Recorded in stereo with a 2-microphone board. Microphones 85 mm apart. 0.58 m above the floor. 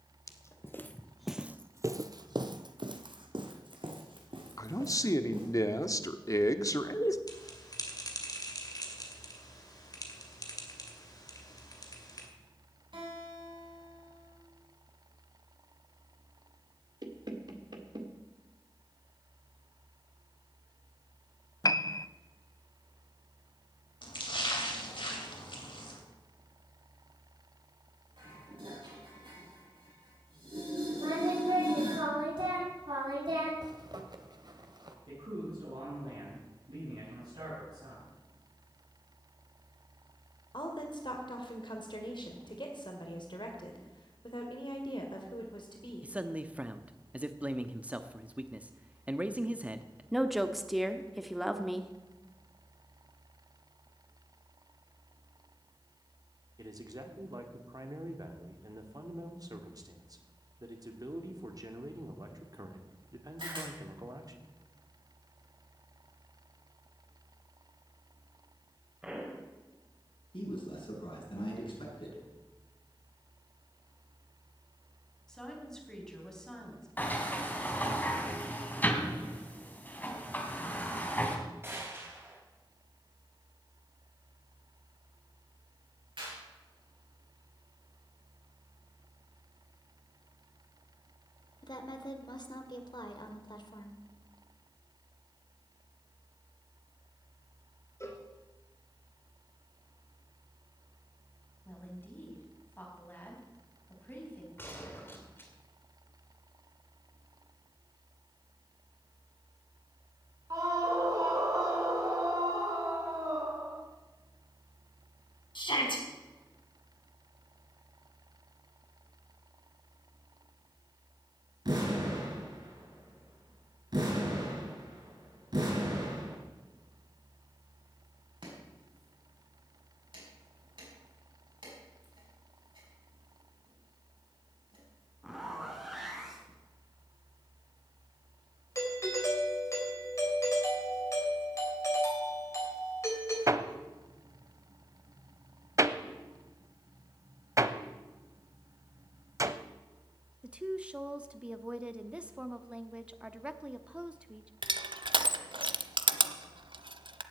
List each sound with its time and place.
0.3 s footsteps: 40° left (ahead or behind), 1.1 m; by 5.5 s 70° right (ahead or behind), 3 m
4.6 s a man speaking: 40° left (ahead or behind), 0.9 m
7.3 s a bell: 45° left (ahead or behind), 2 m
12.9 s a guitar: 75° right (ahead or behind), 5 m
17.0 s knocking: 55° right (ahead or behind), 1.6 m
21.6 s a piano: 45° left (ahead or behind), 0.5 m
24.0 s a splash: 70° left (ahead or behind), 3 m
28.2 s dishes clattering: 85° right, 8 m
31.0 s singing: 65° right (ahead or behind), 7 m
33.6 s a zipper: 55° right (ahead or behind), 1.6 m
35.1 s a man speaking: 75° right (ahead or behind), 6.5 m
40.5 s a woman speaking: 65° left (ahead or behind), 1.9 m
46.0 s a man speaking: 15° right (ahead or behind), 0.7 m
50.1 s a woman speaking: centre (ahead or behind), 0.8 m
56.6 s a man speaking: 45° right (ahead or behind), 1.8 m
63.4 s a camera shutter: 75° right (ahead or behind), 5 m
69.0 s a pop: 15° right (ahead or behind), 3.5 m
70.3 s a man speaking: 85° left, 6 m
75.3 s a woman speaking: 5° left (ahead or behind), 3.5 m
77.0 s a sliding door: 20° left (ahead or behind), 2.5 m
81.6 s a gunshot: 30° right (ahead or behind), 4.5 m
86.2 s a clap: 80° right, 8.5 m
91.6 s a woman speaking: 55° left (ahead or behind), 1.9 m
98.0 s a cowbell: 35° left (ahead or behind), 1.8 m
101.7 s a woman speaking: 25° left (ahead or behind), 4.5 m
104.6 s a gunshot: 25° left (ahead or behind), 3 m
110.5 s a scream: 45° right (ahead or behind), 2 m
115.5 s a shout: 70° left (ahead or behind), 4 m
121.7 s an explosion: 55° right (ahead or behind), 6.5 m
128.4 s chopping: 70° right (ahead or behind), 5.5 m
135.2 s a zipper: 5° right (ahead or behind), 2.5 m
138.8 s a doorbell: 35° left (ahead or behind), 3 m
143.5 s hammering: 40° right (ahead or behind), 0.7 m
150.4 s a woman speaking: 15° right (ahead or behind), 0.8 m
154.6 s crushing: 70° right (ahead or behind), 0.8 m